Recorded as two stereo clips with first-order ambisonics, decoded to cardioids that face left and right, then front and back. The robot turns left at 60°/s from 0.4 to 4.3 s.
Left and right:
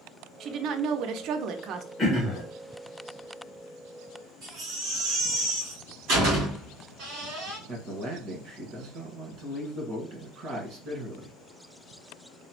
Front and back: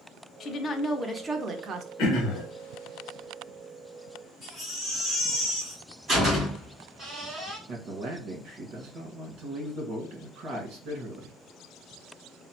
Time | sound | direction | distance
0.4 | a woman speaking | 50° right | 0.5 m
2.0 | throat clearing | 20° left | 1.1 m
4.4 | a baby crying | 65° right | 1.6 m
6.1 | a door slam | 105° right | 2 m
7.7 | a man speaking | 130° right | 1.4 m